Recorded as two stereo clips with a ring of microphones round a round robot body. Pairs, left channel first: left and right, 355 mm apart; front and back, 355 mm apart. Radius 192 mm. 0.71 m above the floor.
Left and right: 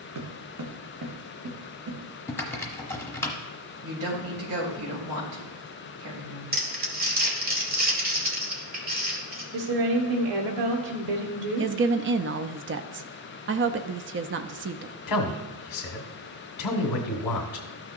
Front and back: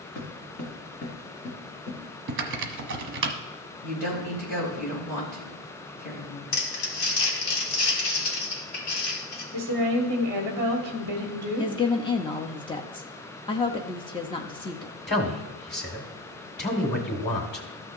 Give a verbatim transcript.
You don't need to go if you don't want to. Carry on. Is there anything Annabelle can bid him do? He has given in all his debts. I hope at least he has not deceived her. Tell me, he said. Tell me what you want.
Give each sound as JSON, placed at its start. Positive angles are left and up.
{"t": 0.1, "sound": "footsteps", "azimuth_deg": -50, "distance_m": 2.5}
{"t": 2.3, "sound": "typing on a keyboard", "azimuth_deg": 170, "distance_m": 0.9}
{"t": 3.8, "sound": "a woman speaking", "azimuth_deg": -65, "distance_m": 4.0}
{"t": 6.5, "sound": "crumpling", "azimuth_deg": -25, "distance_m": 2.0}
{"t": 9.5, "sound": "a woman speaking", "azimuth_deg": -120, "distance_m": 1.6}
{"t": 11.6, "sound": "a woman speaking", "azimuth_deg": -65, "distance_m": 0.5}
{"t": 15.1, "sound": "a man speaking", "azimuth_deg": 60, "distance_m": 2.0}